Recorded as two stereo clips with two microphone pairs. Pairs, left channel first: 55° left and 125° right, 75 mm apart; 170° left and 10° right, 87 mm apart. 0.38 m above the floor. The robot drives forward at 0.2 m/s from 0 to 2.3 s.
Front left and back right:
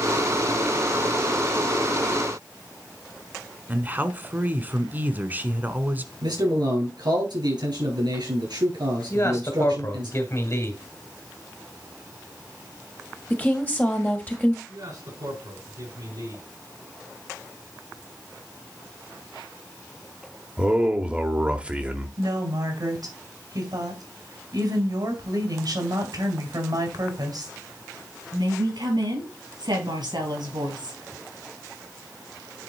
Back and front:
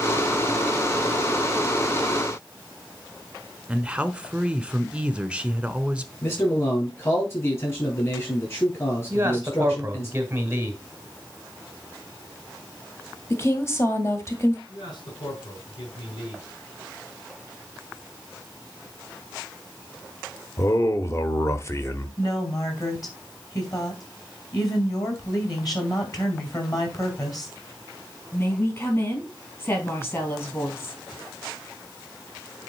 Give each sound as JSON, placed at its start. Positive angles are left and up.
{"t": 3.7, "sound": "a man speaking", "azimuth_deg": -80, "distance_m": 0.9}
{"t": 6.2, "sound": "a man speaking", "azimuth_deg": -135, "distance_m": 5.0}
{"t": 9.1, "sound": "a man speaking", "azimuth_deg": 45, "distance_m": 1.7}
{"t": 13.3, "sound": "a woman speaking", "azimuth_deg": 120, "distance_m": 1.7}
{"t": 14.7, "sound": "a man speaking", "azimuth_deg": -160, "distance_m": 5.5}
{"t": 20.6, "sound": "a man speaking", "azimuth_deg": 170, "distance_m": 1.0}
{"t": 22.2, "sound": "a woman speaking", "azimuth_deg": -150, "distance_m": 3.0}
{"t": 28.3, "sound": "a woman speaking", "azimuth_deg": -130, "distance_m": 4.0}